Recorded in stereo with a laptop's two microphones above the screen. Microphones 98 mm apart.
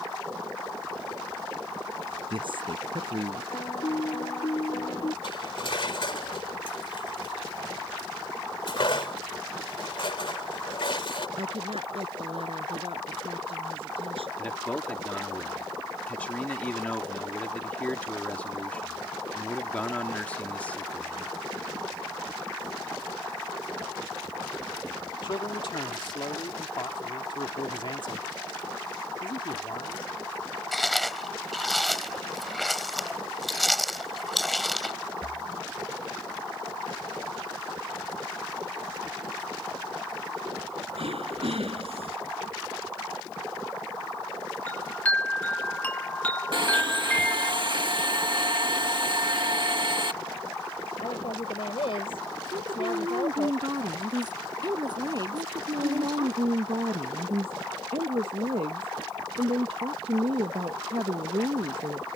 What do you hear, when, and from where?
2.1 s a man speaking: 60° right (ahead or behind)
3.5 s a piano: 60° left (ahead or behind)
5.2 s cutlery clinking: 60° left (ahead or behind)
11.4 s a woman speaking: 80° right
14.4 s a man speaking: 15° left (ahead or behind)
25.2 s a man speaking: 55° left (ahead or behind)
30.7 s chewing: centre (ahead or behind)
35.2 s a splash: 15° right (ahead or behind)
41.0 s throat clearing: 80° right
44.7 s a chime: 15° left (ahead or behind)
46.5 s a blender: 55° right (ahead or behind)
51.0 s a woman speaking: 70° left (ahead or behind)
52.5 s a woman speaking: 45° right (ahead or behind)
55.3 s a woman speaking: 75° right (ahead or behind)